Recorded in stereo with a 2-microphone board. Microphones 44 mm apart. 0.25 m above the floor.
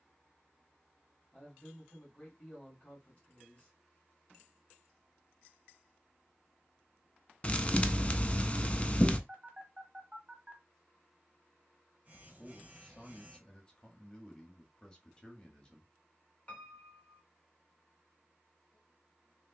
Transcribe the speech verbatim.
I've been with him a great deal on conference committees. Four, science and its continuity with Presbyterianism.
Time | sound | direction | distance
1.3 | a man speaking | 25° left (ahead or behind) | 1.8 m
7.4 | a thud | 25° left (ahead or behind) | 0.5 m
9.3 | a phone buzzing | 35° right (ahead or behind) | 1.0 m
12.4 | a man speaking | 15° left (ahead or behind) | 1.1 m
16.5 | a piano | 25° left (ahead or behind) | 1.4 m